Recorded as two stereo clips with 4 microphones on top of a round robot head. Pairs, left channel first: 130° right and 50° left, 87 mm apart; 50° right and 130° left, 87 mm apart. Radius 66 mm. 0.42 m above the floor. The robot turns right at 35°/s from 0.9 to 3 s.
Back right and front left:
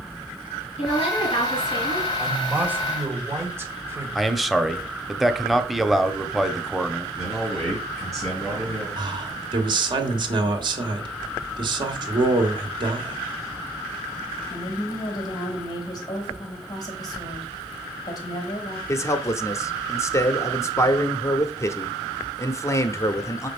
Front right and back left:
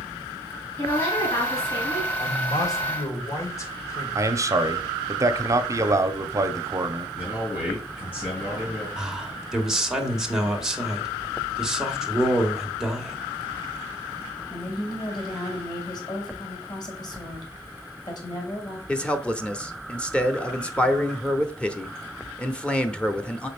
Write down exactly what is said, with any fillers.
In a letter about his family? I must be a white princess. I am sorry, but that cannot be allowed, replied the coroner. Then I'll wait and send all the notes. There was silence now outside. The soft roar had died. And then he kneeled down and made his oath upon the cross of the sword, but never left. His helplessness, instead of inspiring her with pity, inflamed her with an un-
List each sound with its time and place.
0.8 s a woman speaking: 120° right, 4.5 m; by 2.1 s 75° right, 4.5 m
2.2 s a man speaking: 35° right, 2.0 m; by 4.2 s 5° right, 2.0 m
4.2 s a man speaking: 140° left, 0.9 m
7.2 s a man speaking: 40° right, 6 m
9.0 s a man speaking: 45° left, 1.6 m
14.5 s a woman speaking: 90° right, 3 m
18.9 s a man speaking: 115° right, 0.9 m